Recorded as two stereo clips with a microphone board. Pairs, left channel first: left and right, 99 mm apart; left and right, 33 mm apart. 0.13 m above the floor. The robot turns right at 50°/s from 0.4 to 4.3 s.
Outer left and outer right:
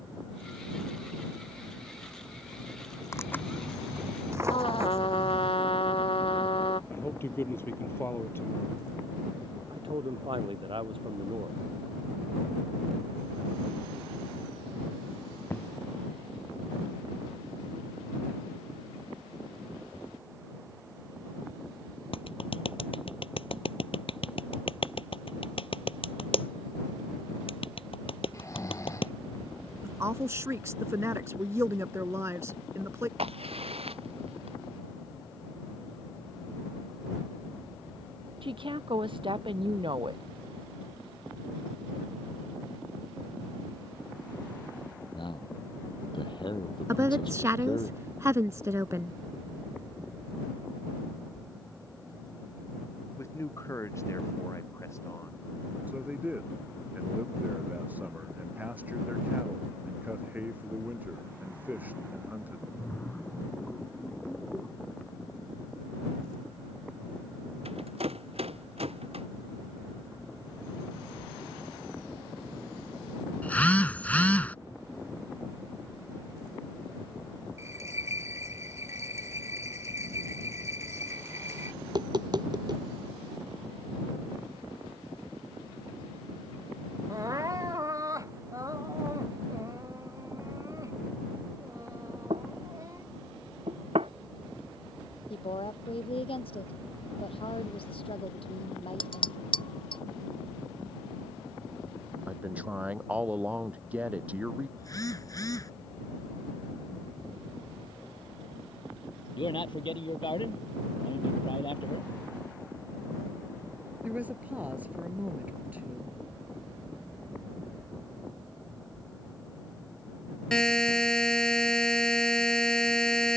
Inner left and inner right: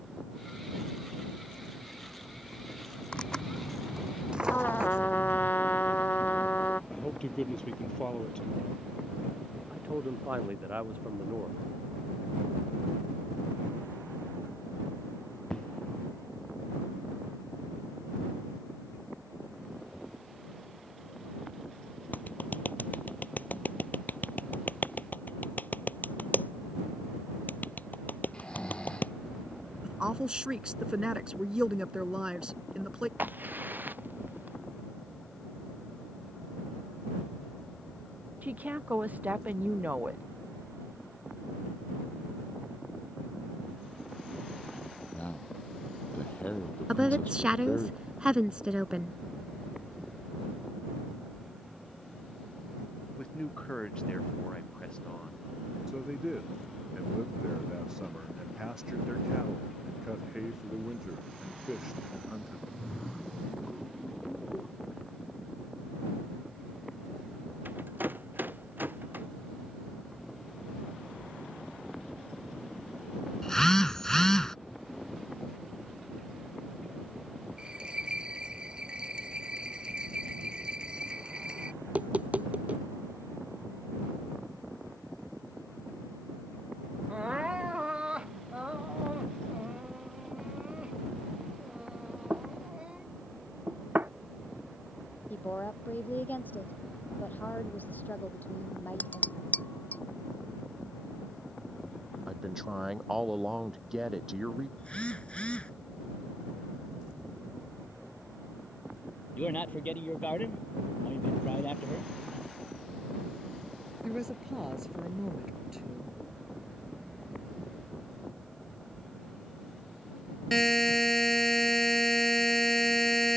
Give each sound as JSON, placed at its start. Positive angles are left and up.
{"t": 3.1, "sound": "tearing paper", "azimuth_deg": 150}
{"t": 4.5, "sound": "a trumpet", "side_deg": 65}
{"t": 6.9, "sound": "a man speaking", "side_deg": 25}
{"t": 9.7, "sound": "a man speaking", "side_deg": -60}
{"t": 15.5, "sound": "an explosion", "side_deg": 20}
{"t": 22.1, "sound": "a clap", "side_deg": 65}
{"t": 28.3, "sound": "snoring", "side_deg": 30}
{"t": 29.8, "sound": "a woman speaking", "side_deg": -30}
{"t": 33.2, "sound": "a crack", "side_deg": -80}
{"t": 38.4, "sound": "a woman speaking", "side_deg": -60}
{"t": 45.1, "sound": "a man speaking", "side_deg": 50}
{"t": 46.9, "sound": "a woman speaking", "side_deg": -30}
{"t": 53.2, "sound": "a man speaking", "side_deg": 30}
{"t": 55.9, "sound": "a man speaking", "side_deg": -15}
{"t": 62.8, "sound": "a splash", "side_deg": 10}
{"t": 67.7, "sound": "a rattle", "side_deg": -85}
{"t": 73.4, "sound": "a phone buzzing", "side_deg": 15}
{"t": 77.6, "sound": "a bell", "side_deg": -30}
{"t": 81.8, "sound": "tapping", "side_deg": -45}
{"t": 87.1, "sound": "crying", "side_deg": -35}
{"t": 92.3, "sound": "knocking", "side_deg": -75}
{"t": 95.3, "sound": "a woman speaking", "side_deg": 65}
{"t": 99.0, "sound": "dishes clattering", "side_deg": 60}
{"t": 102.3, "sound": "a man speaking", "side_deg": -15}
{"t": 104.8, "sound": "a phone buzzing", "side_deg": 40}
{"t": 109.4, "sound": "a man speaking", "side_deg": 55}
{"t": 114.0, "sound": "a woman speaking", "side_deg": -15}
{"t": 120.5, "sound": "a buzzer", "side_deg": 5}